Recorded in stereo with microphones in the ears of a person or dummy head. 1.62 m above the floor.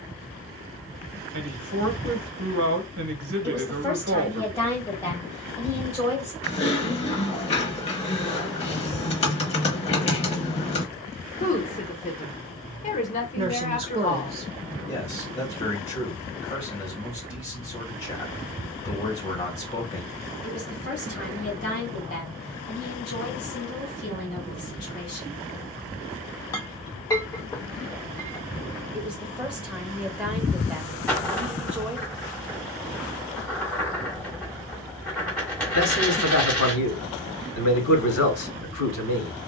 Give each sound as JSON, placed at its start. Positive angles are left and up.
{"t": 1.3, "sound": "a man speaking", "side_deg": -55, "distance_m": 1.1}
{"t": 3.4, "sound": "a woman speaking", "side_deg": 15, "distance_m": 1.8}
{"t": 6.4, "sound": "typing on a keyboard", "side_deg": 35, "distance_m": 0.9}
{"t": 11.4, "sound": "a woman speaking", "side_deg": 30, "distance_m": 1.0}
{"t": 13.3, "sound": "a woman speaking", "side_deg": -25, "distance_m": 1.3}
{"t": 14.9, "sound": "a man speaking", "side_deg": 25, "distance_m": 2.0}
{"t": 20.4, "sound": "a woman speaking", "side_deg": 55, "distance_m": 2.0}
{"t": 26.5, "sound": "a clink", "side_deg": 15, "distance_m": 0.6}
{"t": 28.9, "sound": "a woman speaking", "side_deg": -5, "distance_m": 1.0}
{"t": 31.1, "sound": "a dropped coin", "side_deg": 5, "distance_m": 1.3}
{"t": 35.7, "sound": "a man speaking", "side_deg": 75, "distance_m": 1.2}